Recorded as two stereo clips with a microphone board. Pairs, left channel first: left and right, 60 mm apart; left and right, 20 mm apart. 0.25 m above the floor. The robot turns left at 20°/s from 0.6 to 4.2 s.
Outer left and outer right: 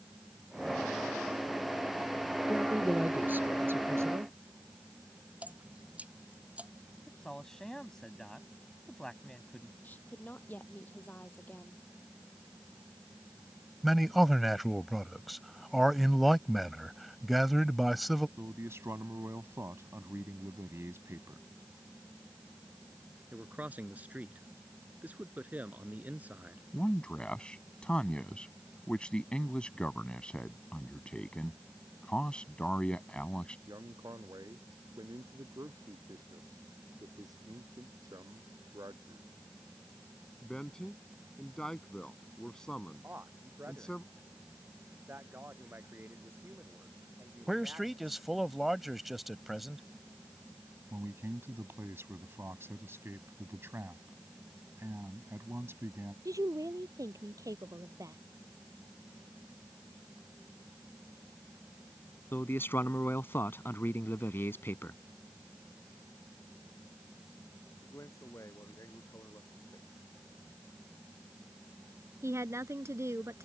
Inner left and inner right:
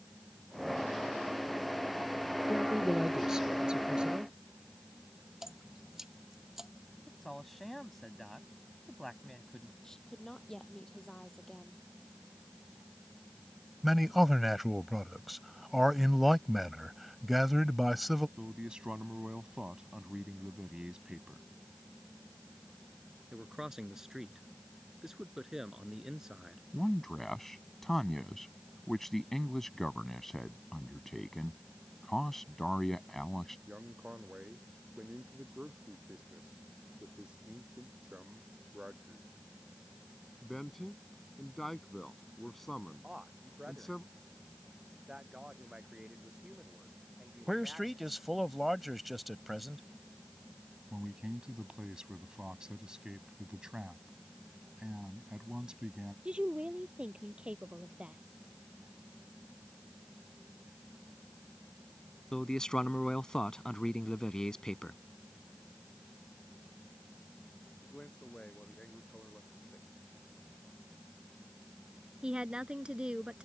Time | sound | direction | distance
2.5 | a man speaking | 15° right | ?
5.4 | dripping | 25° right (ahead or behind) | ?
7.1 | a man speaking | 10° left (ahead or behind) | ?
9.8 | a woman speaking | 30° left (ahead or behind) | ?
13.8 | a man speaking | centre (ahead or behind) | ?
18.4 | a man speaking | 45° right (ahead or behind) | ?
23.3 | a man speaking | 25° right (ahead or behind) | ?
26.7 | a man speaking | 20° left (ahead or behind) | ?
33.7 | a man speaking | 80° right | ?
40.4 | a man speaking | 10° left (ahead or behind) | ?
43.0 | a man speaking | 35° right (ahead or behind) | ?
47.5 | a man speaking | 5° right (ahead or behind) | ?
50.9 | a man speaking | 45° right (ahead or behind) | ?
56.2 | a woman speaking | 65° right (ahead or behind) | ?
62.3 | a man speaking | 40° left (ahead or behind) | ?
67.8 | a man speaking | 55° left (ahead or behind) | ?
72.2 | a woman speaking | 50° right (ahead or behind) | ?